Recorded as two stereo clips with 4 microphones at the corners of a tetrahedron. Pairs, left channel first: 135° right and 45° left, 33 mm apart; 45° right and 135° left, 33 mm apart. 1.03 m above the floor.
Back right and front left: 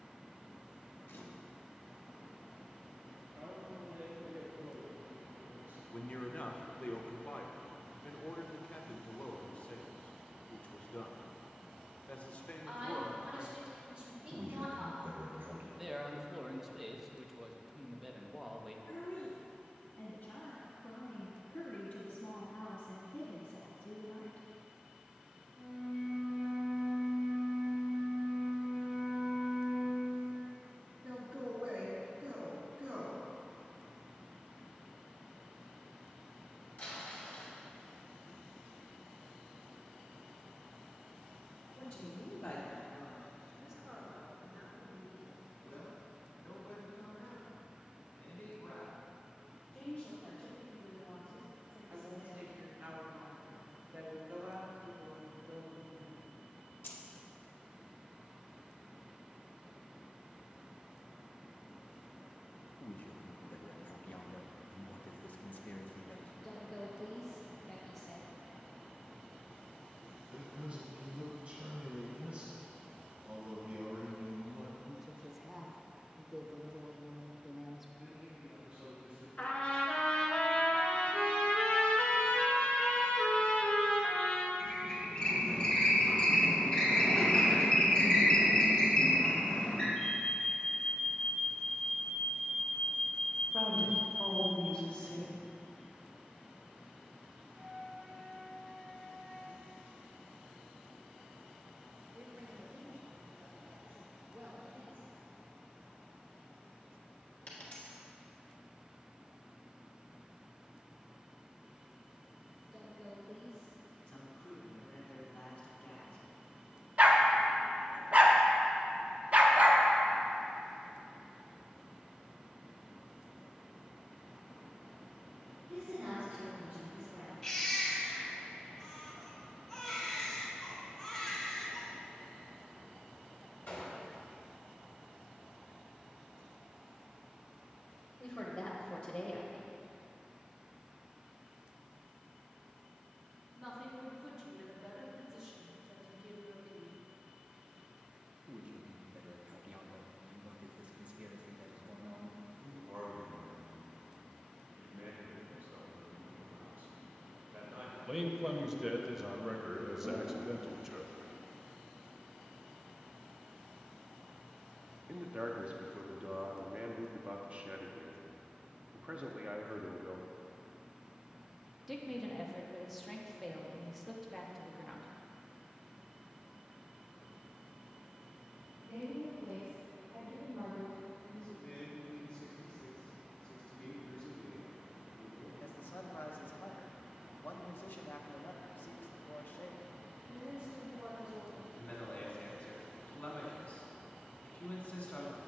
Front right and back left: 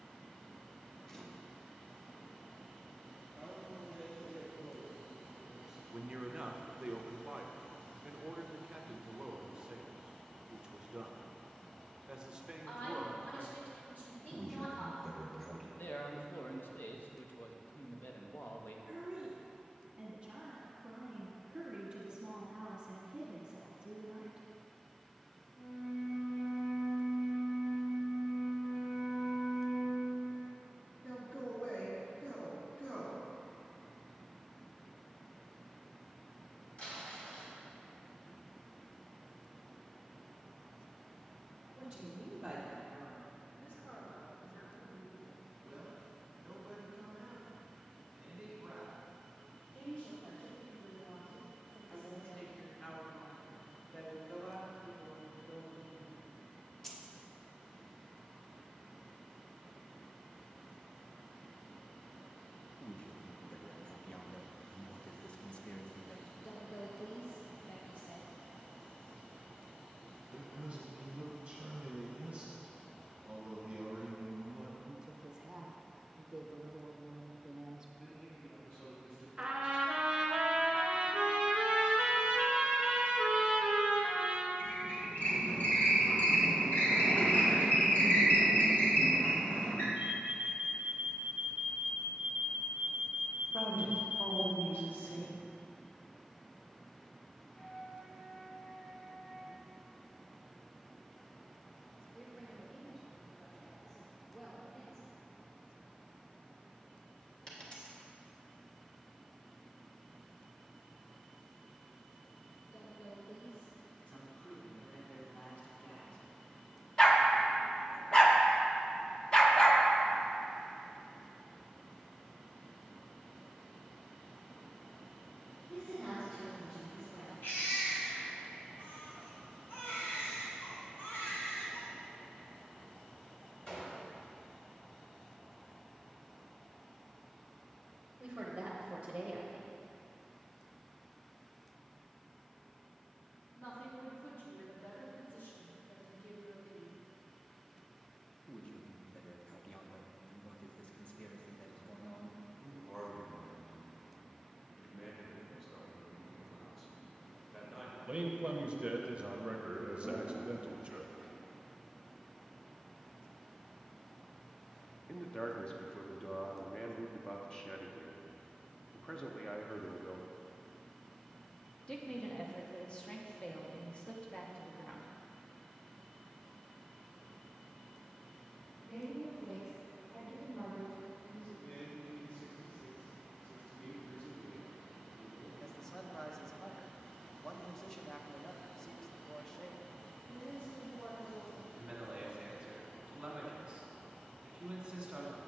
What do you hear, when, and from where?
1.1 s a camera shutter: 125° right, 0.7 m
3.4 s a man speaking: 50° left, 1.6 m
5.9 s a man speaking: 170° right, 0.7 m
12.7 s a woman speaking: 15° right, 2.5 m
14.3 s a man speaking: 35° left, 1.3 m
15.8 s a man speaking: 35° right, 0.7 m
18.9 s a woman speaking: 165° right, 1.4 m
25.5 s a flute: 35° right, 2 m
31.0 s a man speaking: straight ahead, 1.5 m
36.8 s crumpling: 100° right, 2.5 m
41.8 s a woman speaking: 150° right, 0.9 m
43.6 s a woman speaking: 30° right, 1.6 m
45.6 s a man speaking: 160° right, 1.7 m
49.7 s a woman speaking: 80° right, 2.5 m
51.9 s a woman speaking: 10° left, 1.7 m
56.8 s keys jangling: 130° right, 0.9 m
62.8 s a man speaking: 100° right, 0.6 m
66.4 s a woman speaking: 50° right, 0.7 m
70.3 s a man speaking: 80° left, 0.8 m
74.8 s a woman speaking: 110° left, 0.6 m
78.0 s a man speaking: 5° right, 2 m
79.4 s a trumpet: 175° right, 1.4 m
84.6 s a squeak: 75° right, 2.5 m
90.0 s an alarm: 165° left, 0.9 m
93.5 s a woman speaking: 80° right, 1.7 m
97.5 s a flute: 20° right, 1.3 m
102.1 s a woman speaking: 25° left, 1.0 m
107.5 s a dropped coin: 105° right, 1.5 m
112.7 s a woman speaking: 35° right, 0.9 m
114.1 s a man speaking: 95° right, 2.5 m
117.0 s a dog barking: 15° left, 0.7 m
125.7 s a woman speaking: 5° right, 2.5 m
127.4 s a baby crying: 60° right, 1.3 m
133.7 s a gunshot: 105° right, 2 m
138.2 s a woman speaking: 170° right, 1.0 m
143.6 s a woman speaking: 35° right, 1.9 m
148.5 s a man speaking: 5° left, 0.8 m
152.6 s a man speaking: 35° left, 1.3 m
158.1 s a man speaking: 115° left, 0.7 m
160.0 s a toilet flushing: 35° left, 1.0 m
165.1 s a man speaking: 10° left, 0.6 m
171.9 s a woman speaking: 40° right, 0.8 m
178.8 s a woman speaking: 35° left, 2.5 m
181.2 s a man speaking: 85° right, 2.5 m
185.6 s a man speaking: 120° right, 0.7 m
190.3 s a woman speaking: straight ahead, 1.1 m
191.7 s a man speaking: 165° right, 1.7 m